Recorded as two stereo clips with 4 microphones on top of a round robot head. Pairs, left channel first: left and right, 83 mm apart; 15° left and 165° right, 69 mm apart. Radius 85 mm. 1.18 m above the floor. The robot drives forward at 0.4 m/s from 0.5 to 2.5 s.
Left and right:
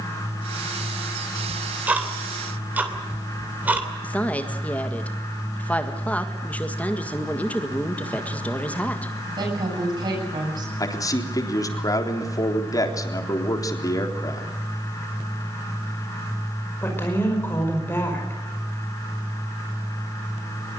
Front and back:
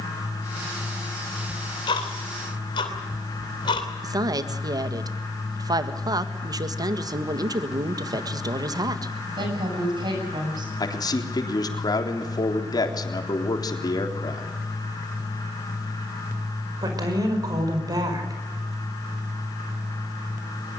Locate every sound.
1.5 s ticking: 15° right, 3.5 m; by 3.9 s 20° right, 3 m
4.0 s a woman speaking: 165° left, 1.8 m
9.4 s a woman speaking: 135° right, 8 m
10.8 s a man speaking: 40° left, 3.5 m
16.8 s a woman speaking: 160° left, 5 m